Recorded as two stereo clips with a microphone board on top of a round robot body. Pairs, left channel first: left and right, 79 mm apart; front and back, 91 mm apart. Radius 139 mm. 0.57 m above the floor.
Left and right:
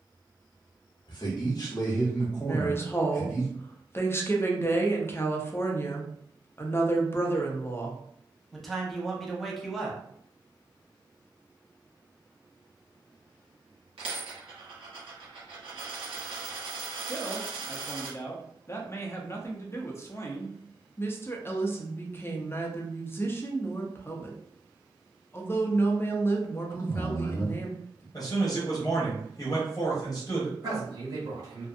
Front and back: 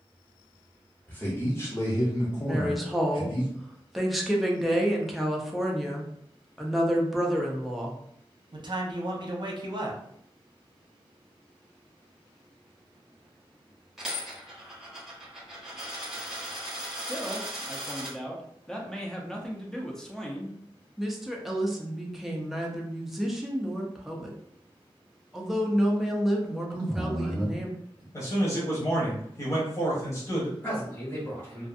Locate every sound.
1.1 s a man speaking: 75° left, 0.9 m; by 3.5 s 10° right, 1.3 m
2.5 s a woman speaking: 95° left, 0.7 m
8.5 s a man speaking: straight behind, 0.9 m
14.0 s a dropped coin: 90° right, 1.3 m
17.1 s a man speaking: 80° left, 0.8 m
21.0 s a woman speaking: 95° left, 0.7 m
26.7 s a man speaking: 120° left, 1.1 m
28.1 s a man speaking: 45° left, 1.0 m
30.6 s a man speaking: 70° right, 1.8 m